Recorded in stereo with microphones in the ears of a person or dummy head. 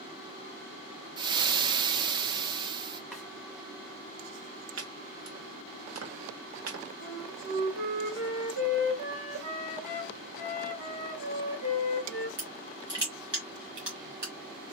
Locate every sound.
1.2 s frying: 30° right (ahead or behind), 0.7 m
3.1 s a drawer: centre (ahead or behind), 1.4 m
4.8 s chopping: 75° right (ahead or behind), 1.3 m
7.0 s a flute: 75° right (ahead or behind), 2.5 m
12.4 s crushing: 25° right (ahead or behind), 1.9 m